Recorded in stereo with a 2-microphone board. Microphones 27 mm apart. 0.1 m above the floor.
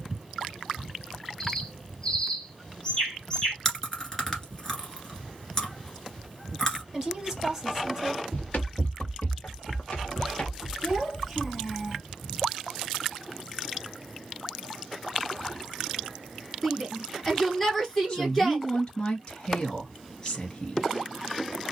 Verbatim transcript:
Continue this process until Joker. Leaving, and you'll never see me so again. You want my tail, said he.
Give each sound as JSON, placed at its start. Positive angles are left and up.
{"t": 1.4, "sound": "a bird", "side_deg": 25, "distance_m": 1.8}
{"t": 3.6, "sound": "chewing", "side_deg": 20, "distance_m": 1.4}
{"t": 6.9, "sound": "a woman speaking", "side_deg": -15, "distance_m": 1.8}
{"t": 8.3, "sound": "running footsteps", "side_deg": 75, "distance_m": 1.0}
{"t": 10.8, "sound": "a child speaking", "side_deg": -10, "distance_m": 1.8}
{"t": 16.6, "sound": "a shout", "side_deg": 15, "distance_m": 1.3}
{"t": 18.1, "sound": "a woman speaking", "side_deg": 25, "distance_m": 1.4}